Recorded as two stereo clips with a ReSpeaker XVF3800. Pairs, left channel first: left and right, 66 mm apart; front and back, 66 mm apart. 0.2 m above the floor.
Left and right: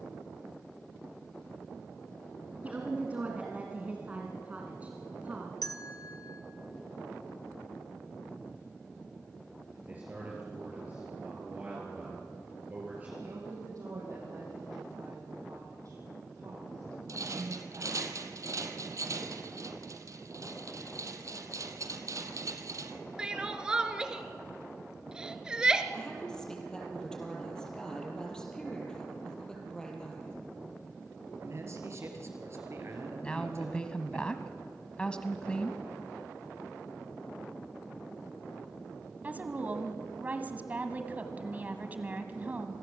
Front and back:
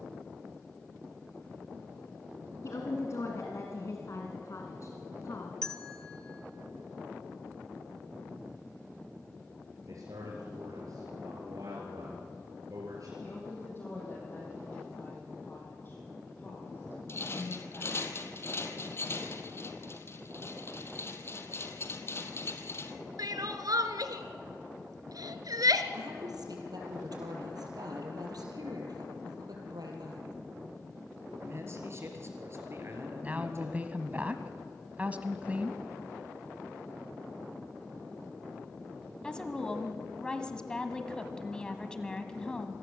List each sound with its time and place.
2.6 s a woman speaking: 25° right, 2 m
5.6 s a bell: 80° left, 1.1 m
9.9 s a man speaking: 155° right, 3.5 m
13.2 s a woman speaking: 55° right, 6 m
17.1 s a rattle: 55° right, 1.4 m
23.2 s crying: 170° right, 1.2 m
25.9 s a woman speaking: 170° left, 4.5 m
31.4 s a man speaking: 135° right, 4 m
33.2 s a woman speaking: 145° left, 1.1 m
39.2 s a woman speaking: 65° right, 1.7 m